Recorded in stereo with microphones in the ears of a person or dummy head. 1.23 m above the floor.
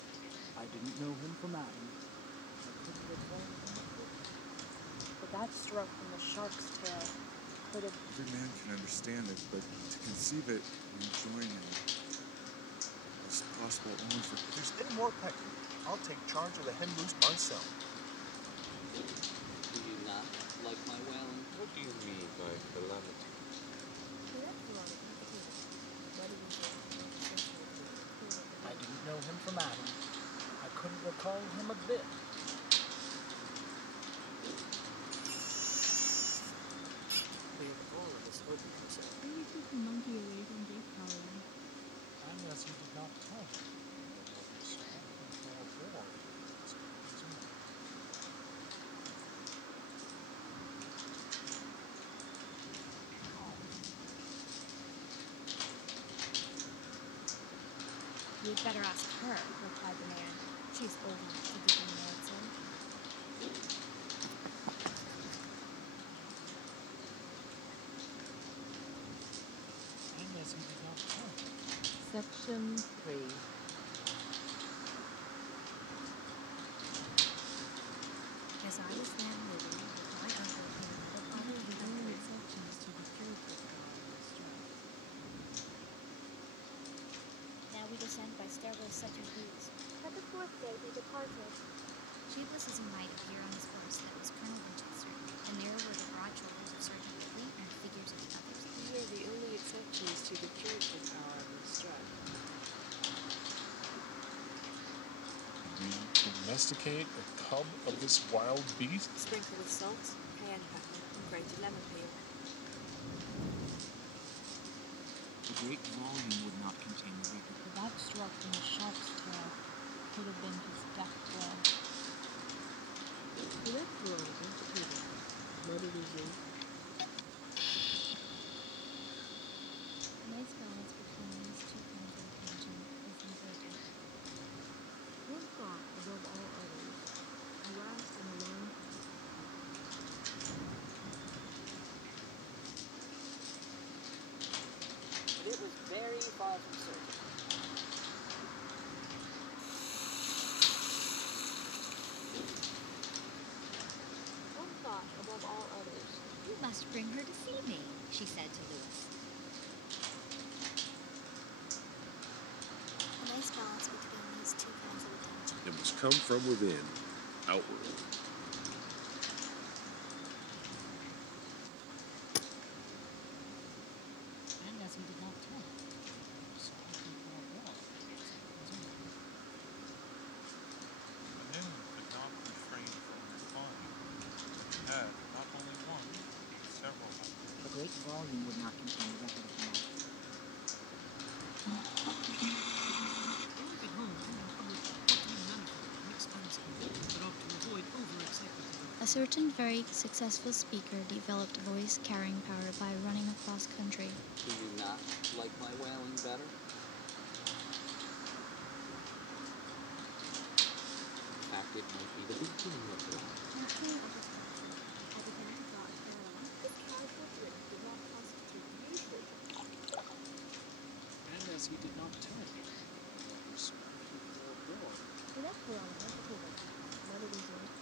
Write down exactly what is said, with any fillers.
I didn't know him from Adam. But that stroke from the shark's tail could have... Every man can understand it, but to conceive it and join him is possible only for... If there's any more pecking, I'll take charge of the hen roost myself. Do you not like my whaling? What do you mean by calamity? I didn't know him from Adam. I couldn't recall him a bit. We have all of us hoping for so. Why did you take the monkey away from Jake Howland? Unless you did not tell him. You'd better ask her, replied the man. She's old enough to give you an answer. Unless he did not tell. Section three. As I was then living with my uncle in another part of the country, sections to be careful about the strife. Now we descend by stairways such as these. At the fourth day we departed. Shapeless as he might appear on his horse, that was Colonel Winchester, and there were the broad shoulders of Sergeant Whitley and the figures of the others. These are the only exceptions to the curative power of the strife. We domesticate a cub of this wild beast? Sprinkle with salt, cayenne pepper, and grated lemon peel. The great volume would not contain the record. That struck from the shark's tail could have been his death blow. The red Veronica, murdered his own. A nice balance between these two kinds of attention is important. One thought above all others, the last and the long but it was very far from certain. One thought above all others. You must bring her to see me, she said to Louis. A nice balance between these two kinds of attention. It must come from within, outward. He did not tell him. So I think all well. The men could not refrain from replying. He had not only one, but several hundred. The great volume would not contain the record of life. When we get home, in public, fourteen manifold and expensive, but ought to avoid over-excitement. A certain very successful speaker developed voice carrying power by running across country. Do you not like my whaling better? In fact, it might be the beginning of the line. Nothing of this country. I began to draw a parallel. This casual drink did not constitute usually. And as he did not tell me, he was abroad. The next Veronica, the mother resumed.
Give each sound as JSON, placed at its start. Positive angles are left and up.
{"t": 0.6, "sound": "a man speaking", "side_deg": 15}
{"t": 5.2, "sound": "a woman speaking", "side_deg": 15}
{"t": 8.1, "sound": "a man speaking", "side_deg": -50}
{"t": 14.5, "sound": "a man speaking", "side_deg": -15}
{"t": 19.7, "sound": "a man speaking", "side_deg": 35}
{"t": 21.5, "sound": "a man speaking", "side_deg": 45}
{"t": 24.3, "sound": "a woman speaking", "side_deg": -50}
{"t": 28.6, "sound": "a man speaking", "side_deg": 0}
{"t": 35.1, "sound": "a baby crying", "side_deg": -15}
{"t": 37.6, "sound": "a man speaking", "side_deg": -80}
{"t": 39.2, "sound": "a woman speaking", "side_deg": 30}
{"t": 42.2, "sound": "a man speaking", "side_deg": -25}
{"t": 53.2, "sound": "an explosion", "side_deg": 25}
{"t": 58.4, "sound": "a woman speaking", "side_deg": 50}
{"t": 64.2, "sound": "running footsteps", "side_deg": -55}
{"t": 70.1, "sound": "a man speaking", "side_deg": -40}
{"t": 72.0, "sound": "a woman speaking", "side_deg": 5}
{"t": 78.6, "sound": "a woman speaking", "side_deg": 65}
{"t": 81.3, "sound": "a woman speaking", "side_deg": -65}
{"t": 87.7, "sound": "a woman speaking", "side_deg": 35}
{"t": 90.0, "sound": "a woman speaking", "side_deg": -15}
{"t": 92.3, "sound": "a woman speaking", "side_deg": -70}
{"t": 98.8, "sound": "a woman speaking", "side_deg": -50}
{"t": 105.6, "sound": "a man speaking", "side_deg": 40}
{"t": 109.2, "sound": "a woman speaking", "side_deg": 55}
{"t": 115.5, "sound": "a man speaking", "side_deg": -35}
{"t": 117.7, "sound": "a woman speaking", "side_deg": -25}
{"t": 123.6, "sound": "a woman speaking", "side_deg": 45}
{"t": 126.6, "sound": "a hiss", "side_deg": 70}
{"t": 130.2, "sound": "a woman speaking", "side_deg": -25}
{"t": 135.3, "sound": "a woman speaking", "side_deg": -20}
{"t": 145.4, "sound": "a man speaking", "side_deg": -20}
{"t": 149.6, "sound": "frying", "side_deg": 30}
{"t": 154.6, "sound": "a woman speaking", "side_deg": 20}
{"t": 156.4, "sound": "a woman speaking", "side_deg": -40}
{"t": 163.2, "sound": "a woman speaking", "side_deg": 65}
{"t": 165.7, "sound": "a man speaking", "side_deg": -45}
{"t": 172.3, "sound": "a thud", "side_deg": 65}
{"t": 174.6, "sound": "a man speaking", "side_deg": 35}
{"t": 181.4, "sound": "a man speaking", "side_deg": 60}
{"t": 187.6, "sound": "a man speaking", "side_deg": 20}
{"t": 191.7, "sound": "a toilet flushing", "side_deg": 30}
{"t": 193.6, "sound": "a man speaking", "side_deg": 60}
{"t": 199.0, "sound": "a woman speaking", "side_deg": 50}
{"t": 204.4, "sound": "a man speaking", "side_deg": 20}
{"t": 211.4, "sound": "a man speaking", "side_deg": 25}
{"t": 213.5, "sound": "a woman speaking", "side_deg": -80}
{"t": 216.6, "sound": "a woman speaking", "side_deg": -50}
{"t": 219.4, "sound": "dripping", "side_deg": 30}
{"t": 221.3, "sound": "a man speaking", "side_deg": 60}
{"t": 225.3, "sound": "a woman speaking", "side_deg": -30}